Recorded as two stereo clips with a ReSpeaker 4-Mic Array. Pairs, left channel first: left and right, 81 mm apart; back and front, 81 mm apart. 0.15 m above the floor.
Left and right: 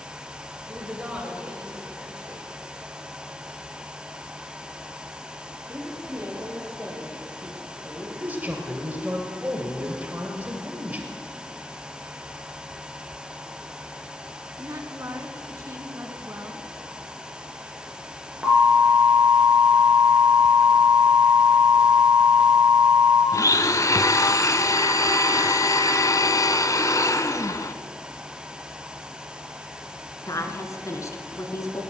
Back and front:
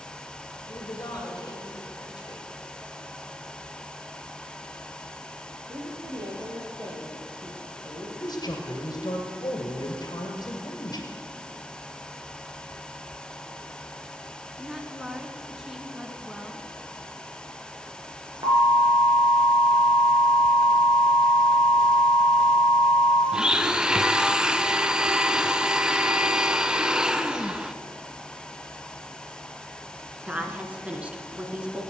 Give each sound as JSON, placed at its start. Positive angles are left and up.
{"t": 0.7, "sound": "a woman speaking", "azimuth_deg": -160, "distance_m": 2.5}
{"t": 5.7, "sound": "a woman speaking", "azimuth_deg": -30, "distance_m": 3.5}
{"t": 8.2, "sound": "a man speaking", "azimuth_deg": -150, "distance_m": 2.5}
{"t": 14.6, "sound": "a woman speaking", "azimuth_deg": -80, "distance_m": 1.3}
{"t": 18.4, "sound": "an alarm", "azimuth_deg": -20, "distance_m": 3.0}
{"t": 23.3, "sound": "a blender", "azimuth_deg": 75, "distance_m": 0.6}
{"t": 30.2, "sound": "a woman speaking", "azimuth_deg": 70, "distance_m": 1.7}